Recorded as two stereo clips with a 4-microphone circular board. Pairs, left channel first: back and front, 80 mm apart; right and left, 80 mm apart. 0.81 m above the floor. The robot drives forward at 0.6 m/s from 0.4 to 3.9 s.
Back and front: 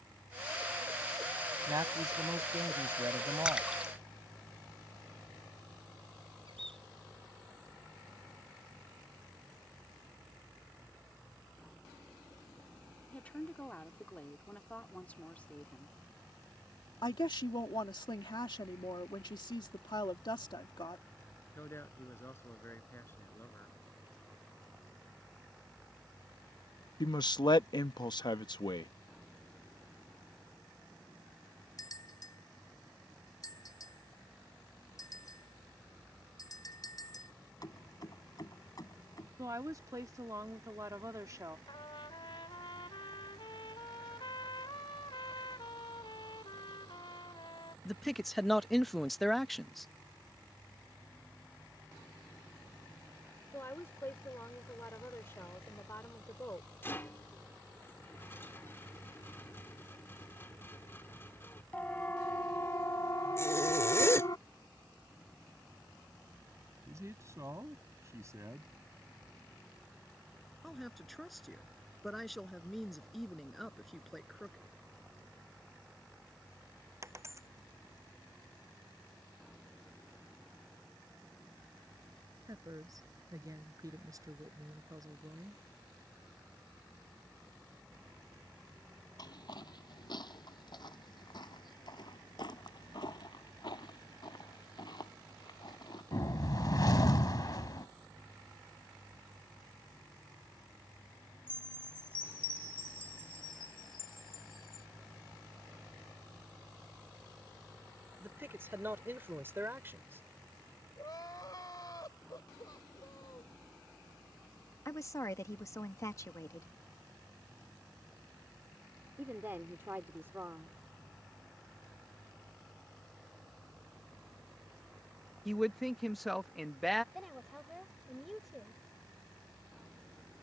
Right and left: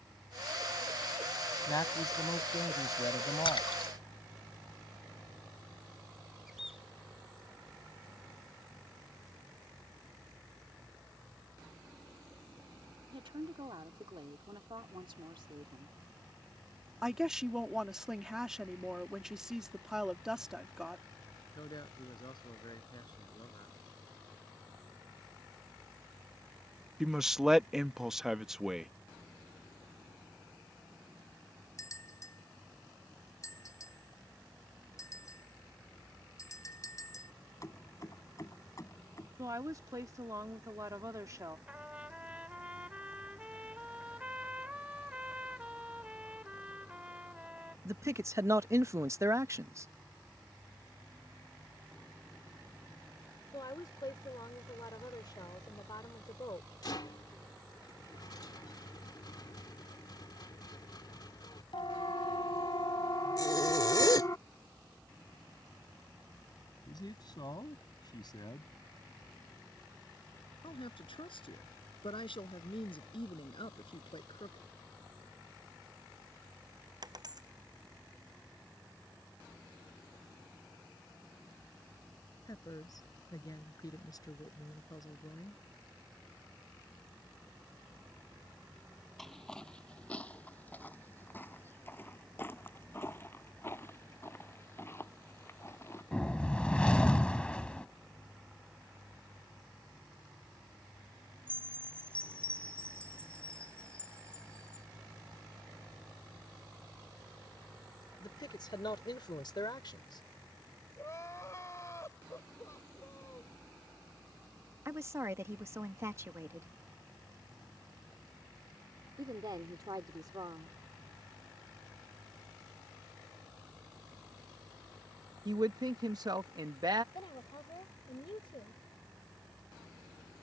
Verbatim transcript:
Mac was the most dangerous red of them all. He had turned to go out of the glade when a thought once more stayed him. I guess she won't want to sling hash anymore when she sees the pile of dust I've got. No doubt he was also a very passionate lover. He must let impulse have its way. So I was placed along with a lot of other shell. The pickets had not influenced their actions. So I was placed along with a lot of other shells in the bottom of the boat. Is it so? She said. I'll have to trust you, but I shall have means of evening up if you play crooked. Peppers, again repeated Mister Whitney in a puzzled way. The pickets had not influenced their actions. I was sorry that he was so infatuated. Even then, he tried to be strong. He would think himself in bad... Then I will tell her, and you too.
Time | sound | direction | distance
1.7 | a man speaking | 45° right | ?
3.5 | a splash | 80° right | ?
6.5 | a bird | 5° left | ?
13.1 | a woman speaking | 105° left | ?
17.0 | a woman speaking | 175° left | ?
21.6 | a man speaking | 120° right | ?
27.0 | a man speaking | 175° left | ?
31.8 | a bell | 140° right | ?
37.6 | keys jangling | 140° right | ?
39.4 | a woman speaking | 45° left | ?
41.7 | a trumpet | 165° left | ?
47.9 | a man speaking | 90° left | ?
53.5 | a woman speaking | 120° right | ?
56.8 | a rattle | 120° right | ?
61.7 | a siren | 110° right | ?
63.4 | a zipper | 125° right | ?
66.9 | a man speaking | 55° right | ?
70.6 | a woman speaking | 90° right | ?
77.0 | a dropped coin | 55° left | ?
82.5 | a woman speaking | 45° right | ?
89.2 | footsteps | 175° right | ?
96.1 | a whoosh | 160° right | ?
101.5 | a chime | 165° right | ?
108.2 | a man speaking | 65° right | ?
111.0 | crying | 140° right | ?
114.8 | a woman speaking | 140° left | ?
119.2 | a woman speaking | 60° left | ?
125.5 | a man speaking | 90° left | ?
127.1 | a woman speaking | 90° right | ?